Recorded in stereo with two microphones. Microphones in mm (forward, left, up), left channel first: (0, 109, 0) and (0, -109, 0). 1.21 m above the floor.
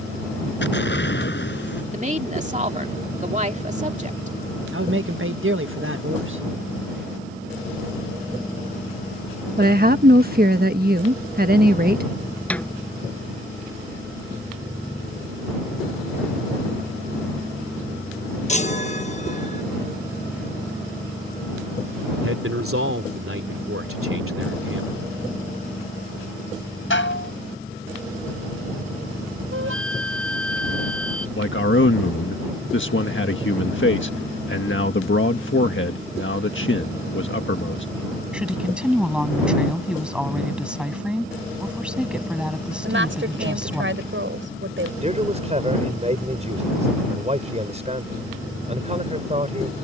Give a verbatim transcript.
The maiden a sovereign, the wife a subject. I would make him pay dearly for that horse. But I have no fear that you, at any rate, it had been resolved the night before to change their encampment. Like our own moon, this one had a human face, and now the broad forehead, now the chin, was uppermost. Should he continue along the trail he was already deciphering, or forsake it for that of the steed that he just swept? The master came to try the girls. Would they? Deirdre was clever in maidenly duties, and wifely understanding, and Connachar thought he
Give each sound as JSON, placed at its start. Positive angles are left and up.
{"t": 0.6, "sound": "an explosion", "side_deg": 55}
{"t": 1.9, "sound": "a woman speaking", "side_deg": -35}
{"t": 4.7, "sound": "a man speaking", "side_deg": -65}
{"t": 9.6, "sound": "a woman speaking", "side_deg": -45}
{"t": 12.5, "sound": "a snare drum", "side_deg": 5}
{"t": 18.5, "sound": "a chime", "side_deg": 30}
{"t": 22.2, "sound": "a man speaking", "side_deg": -75}
{"t": 26.9, "sound": "dishes clattering", "side_deg": 65}
{"t": 29.5, "sound": "a flute", "side_deg": -70}
{"t": 31.4, "sound": "a man speaking", "side_deg": 60}
{"t": 38.3, "sound": "a woman speaking", "side_deg": -5}
{"t": 42.8, "sound": "a woman speaking", "side_deg": -60}
{"t": 45.0, "sound": "a man speaking", "side_deg": -30}